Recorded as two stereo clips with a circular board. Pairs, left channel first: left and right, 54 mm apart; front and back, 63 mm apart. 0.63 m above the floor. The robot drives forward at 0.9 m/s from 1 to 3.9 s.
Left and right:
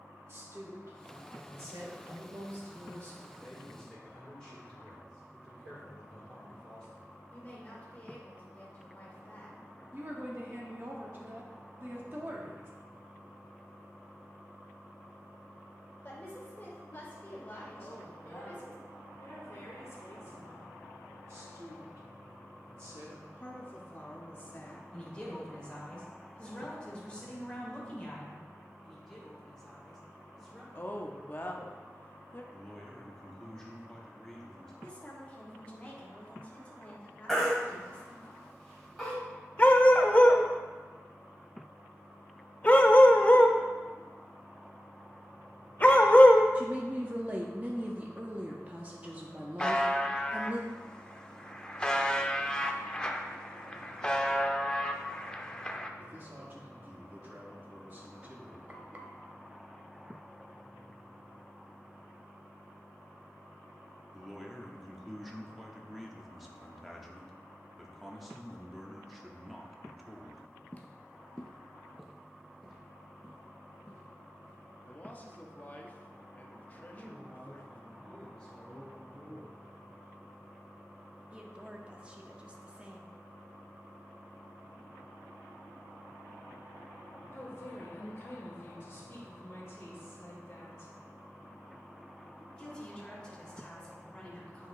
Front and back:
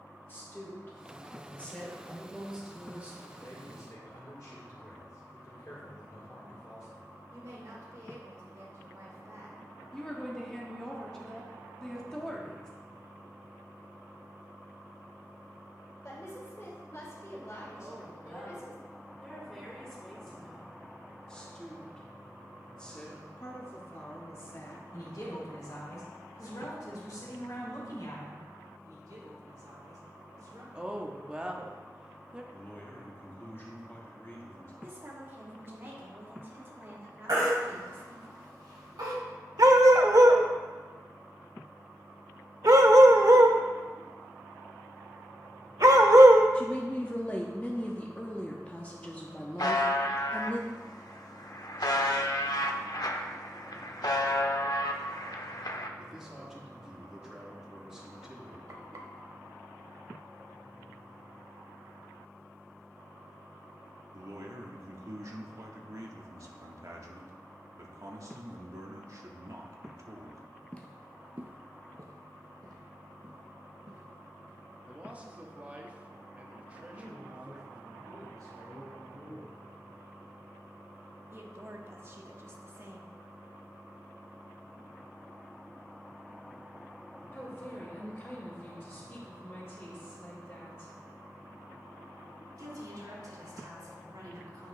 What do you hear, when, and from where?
0.3 s a woman speaking: 55° right, 2 m; by 3.3 s 120° right, 2.0 m
3.4 s a man speaking: 10° left, 3 m
7.3 s a woman speaking: 150° left, 2 m
9.9 s a woman speaking: 80° right, 1.2 m
16.0 s a woman speaking: 40° left, 2.0 m
17.8 s a woman speaking: 80° left, 2 m
21.3 s a woman speaking: 75° right, 1.8 m
23.4 s a woman speaking: 40° left, 1.3 m
24.9 s a woman speaking: 20° left, 2 m
28.8 s a woman speaking: 175° left, 1.9 m
30.8 s a woman speaking: 110° left, 0.7 m
32.5 s a man speaking: 15° left, 1.4 m
34.8 s a woman speaking: 145° left, 1.5 m
37.3 s a baby crying: straight behind, 2.5 m
39.6 s a dog barking: 155° left, 0.6 m
46.5 s a woman speaking: 50° right, 0.6 m
49.6 s a buzzer: 15° left, 0.6 m
56.0 s a man speaking: 105° right, 1.2 m
58.7 s frying: 150° right, 0.8 m
64.1 s a man speaking: straight behind, 0.8 m
70.7 s footsteps: 50° left, 0.7 m; by 74.6 s 170° right, 3 m
74.9 s a man speaking: 125° left, 0.7 m
76.9 s a man speaking: 170° left, 3 m
81.3 s a woman speaking: 150° right, 0.8 m
87.3 s a woman speaking: 50° left, 2 m
92.6 s a woman speaking: 165° left, 2.5 m